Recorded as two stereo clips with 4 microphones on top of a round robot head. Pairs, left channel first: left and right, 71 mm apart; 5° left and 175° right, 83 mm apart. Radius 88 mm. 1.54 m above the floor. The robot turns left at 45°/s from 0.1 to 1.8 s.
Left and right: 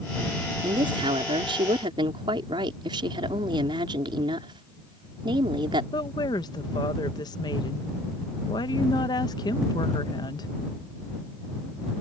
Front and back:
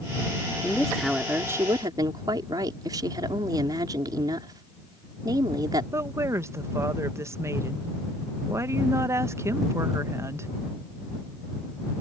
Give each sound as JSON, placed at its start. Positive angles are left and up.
{"t": 0.6, "sound": "a woman speaking", "azimuth_deg": -70}
{"t": 5.9, "sound": "a woman speaking", "azimuth_deg": 130}